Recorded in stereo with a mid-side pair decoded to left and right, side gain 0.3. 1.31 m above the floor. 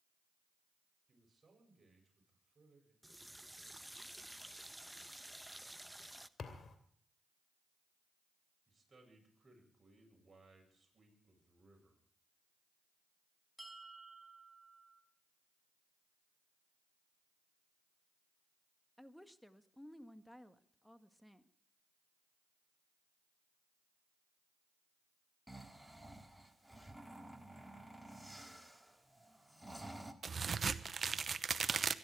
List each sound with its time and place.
1.1 s a man speaking: 45° right, 7.5 m
3.0 s a running tap: 5° right, 0.9 m
6.4 s a thud: 65° left, 2.5 m
8.7 s a man speaking: 35° right, 8 m
13.6 s a bell: 10° left, 4.5 m
19.0 s a woman speaking: 5° left, 1.6 m
25.5 s snoring: 5° right, 1.9 m
30.2 s a crack: 50° right, 0.9 m